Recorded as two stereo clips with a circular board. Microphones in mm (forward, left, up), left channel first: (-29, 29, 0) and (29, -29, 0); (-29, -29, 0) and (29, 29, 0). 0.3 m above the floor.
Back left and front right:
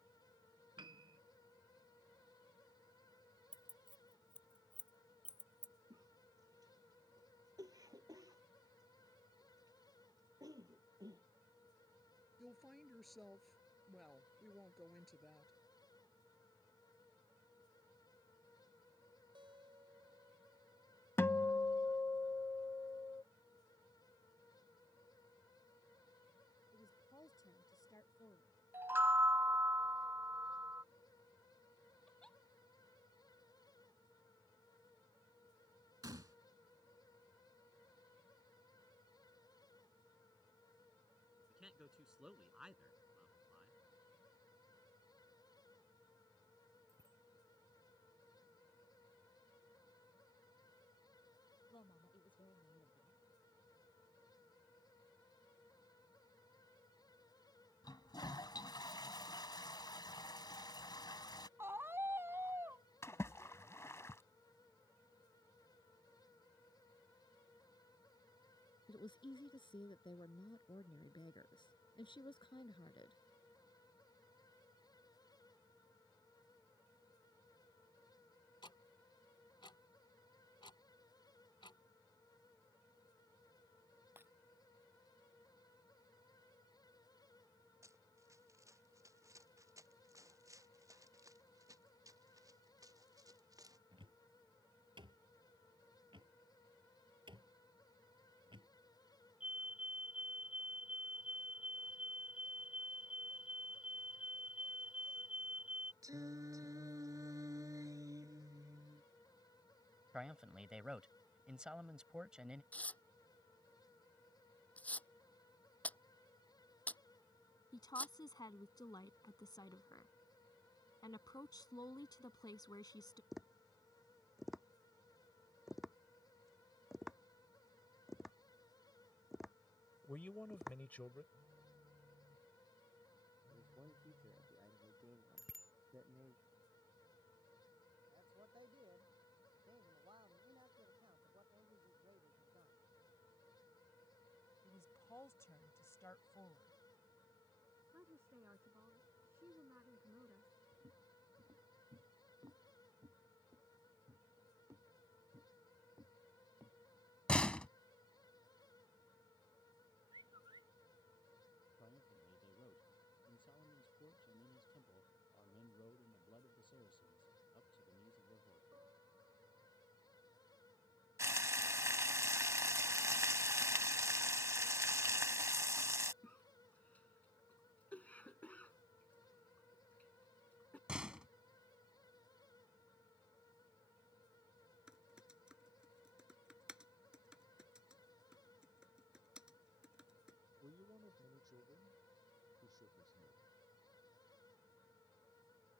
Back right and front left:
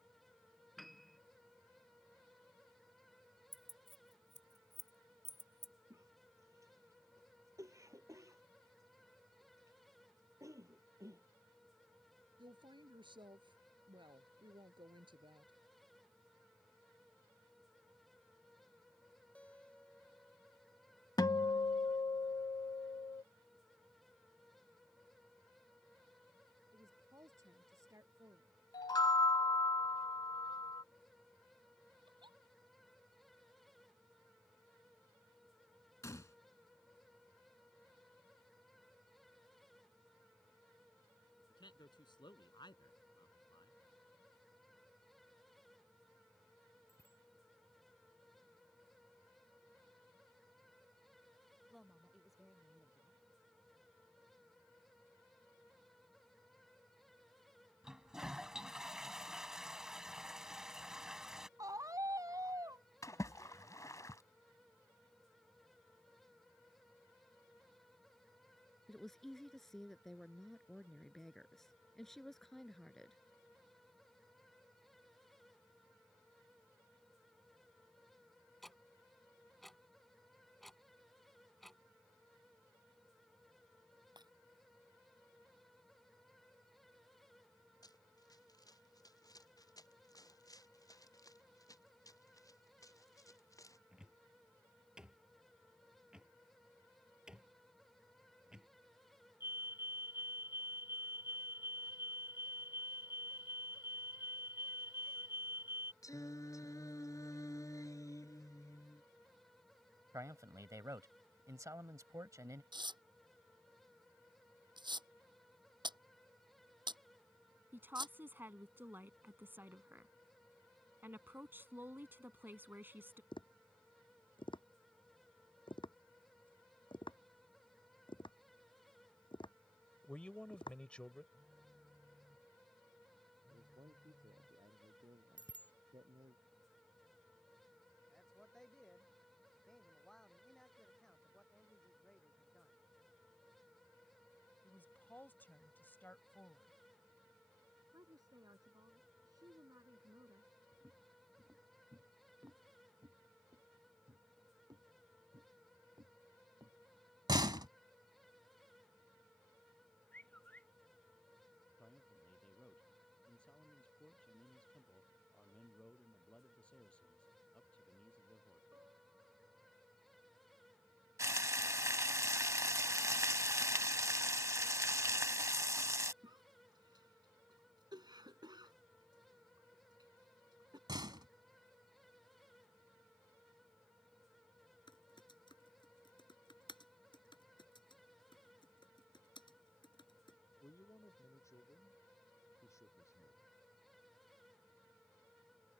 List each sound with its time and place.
0.8 s a piano: 45° right
3.5 s keys jangling: 30° left
5.9 s a cough: 5° right
12.4 s a woman speaking: 45° left
19.4 s a guitar: 60° right
21.2 s a guitar: 165° right
26.7 s a woman speaking: 95° left
28.7 s a chime: 105° right
32.1 s a giggle: 55° left
36.0 s a gunshot: 85° right
41.5 s a man speaking: 125° right
46.9 s a bicycle bell: 80° right
51.7 s a woman speaking: 135° left
57.8 s a toilet flushing: 130° left
61.6 s a scream: 10° left
63.0 s a splash: 175° right
68.9 s a woman speaking: 140° left
78.6 s ticking: 140° left
84.2 s breaking glass: 20° left
87.8 s running footsteps: 95° right; by 93.8 s 85° right
93.9 s a cupboard door: 35° right
99.4 s a fire alarm: 120° right
106.0 s singing: 90° right
110.1 s a man speaking: 30° left
112.7 s tearing paper: 65° left
117.7 s a woman speaking: 110° left
123.3 s tapping: 130° right
130.0 s a man speaking: 170° left
131.3 s a phone buzzing: 45° right
133.5 s a man speaking: 20° left
135.4 s a bicycle bell: 135° right
138.1 s a man speaking: 50° right
144.6 s a woman speaking: 170° left
147.9 s a woman speaking: 15° left
150.7 s footsteps: 35° right; by 156.8 s 20° left
157.3 s a door slam: 60° left
160.1 s a bird: 65° right
161.8 s a man speaking: 150° left
168.7 s a piano: 10° right
171.2 s frying: straight ahead
176.2 s a cough: 65° left
180.9 s a door slam: 35° left
184.9 s typing on a keyboard: 125° right
190.6 s a man speaking: 85° right